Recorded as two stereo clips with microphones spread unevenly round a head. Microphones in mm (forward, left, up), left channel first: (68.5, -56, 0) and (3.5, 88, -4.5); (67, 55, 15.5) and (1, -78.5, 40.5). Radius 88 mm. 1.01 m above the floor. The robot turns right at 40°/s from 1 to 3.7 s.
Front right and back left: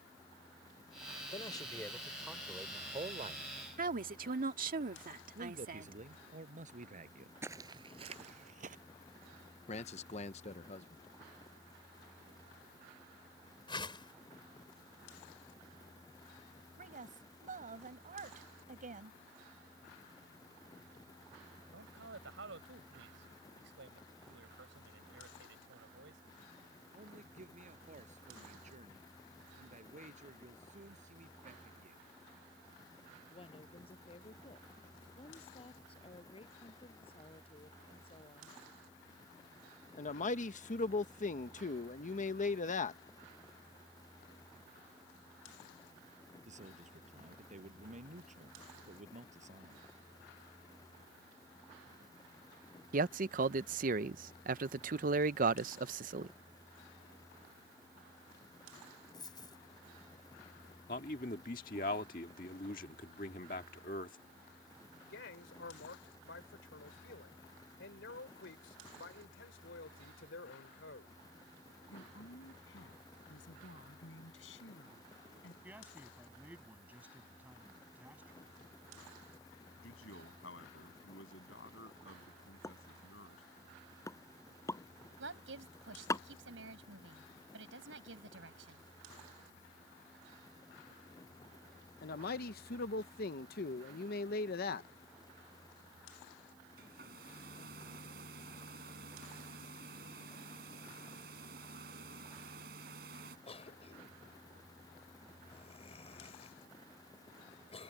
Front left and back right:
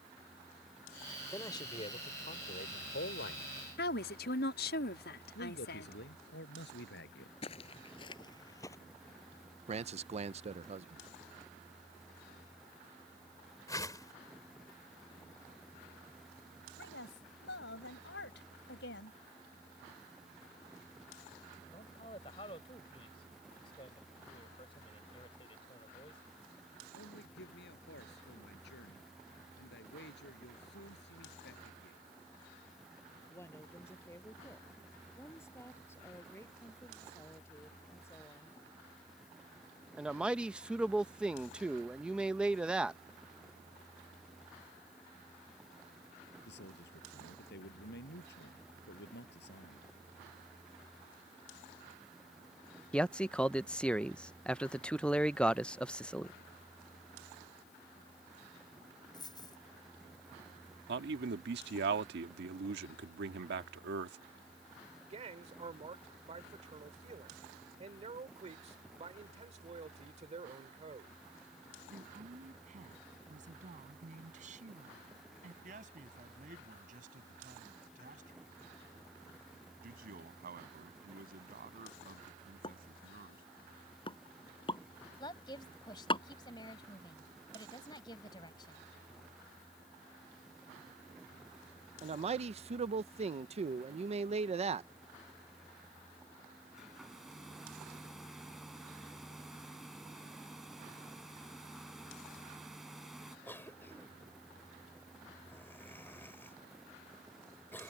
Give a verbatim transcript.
Then I should be able to calculate my whole life. How is it you are not sure of that? We'll I go said. Peaceably, or must we drag you? Frances glanced at her husband. Bring us love and art again. Well, at the hollow too, please. Describe the superior person in a carefully eternal voice. Only give me a horse for my journey, and I wager you'll soon see me back again. One opens a favorite book. One stops a great comfort of solitude, and so on. And a mighty suitable thing, too, and you may lay to that. The soldiers replied that they would remain neutral, but would not decide. Yahtzee called it Ceres, after the tutelary goddess of Sicily. Not even the bestiality of the illusion could bring him back to Earth. Gangs are marked by fraternal feeling, and narrow cliques by intense loyalty to their own code. And on their pet was a dog named Shira. And Yahtzee had made one just at the time of the catastrophe. Duchiel, however, who was a daughter of the Princess of Nurt. Love gives the push that keeps a marriage moving, but it does not give the direction. And a mighty suitable thing, too, and you may lay to that.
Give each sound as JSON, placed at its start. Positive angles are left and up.
{"t": 1.3, "sound": "a man speaking", "azimuth_deg": -10}
{"t": 3.8, "sound": "a woman speaking", "azimuth_deg": 80}
{"t": 5.3, "sound": "a man speaking", "azimuth_deg": 75}
{"t": 7.4, "sound": "footsteps", "azimuth_deg": 65}
{"t": 9.7, "sound": "a man speaking", "azimuth_deg": -85}
{"t": 13.7, "sound": "a whoosh", "azimuth_deg": -5}
{"t": 16.8, "sound": "a woman speaking", "azimuth_deg": 75}
{"t": 21.7, "sound": "a man speaking", "azimuth_deg": 125}
{"t": 26.9, "sound": "a man speaking", "azimuth_deg": 70}
{"t": 33.3, "sound": "a woman speaking", "azimuth_deg": -10}
{"t": 40.0, "sound": "a man speaking", "azimuth_deg": -30}
{"t": 46.5, "sound": "a man speaking", "azimuth_deg": 70}
{"t": 52.9, "sound": "a man speaking", "azimuth_deg": 140}
{"t": 59.1, "sound": "a dropped coin", "azimuth_deg": 0}
{"t": 60.9, "sound": "a man speaking", "azimuth_deg": -110}
{"t": 65.1, "sound": "a man speaking", "azimuth_deg": -70}
{"t": 71.9, "sound": "a woman speaking", "azimuth_deg": -80}
{"t": 75.6, "sound": "a man speaking", "azimuth_deg": -165}
{"t": 79.8, "sound": "a man speaking", "azimuth_deg": -90}
{"t": 82.6, "sound": "a pop", "azimuth_deg": 5}
{"t": 85.2, "sound": "a woman speaking", "azimuth_deg": 130}
{"t": 92.0, "sound": "a man speaking", "azimuth_deg": -70}
{"t": 96.8, "sound": "a hair dryer", "azimuth_deg": 155}
{"t": 103.5, "sound": "a cough", "azimuth_deg": -15}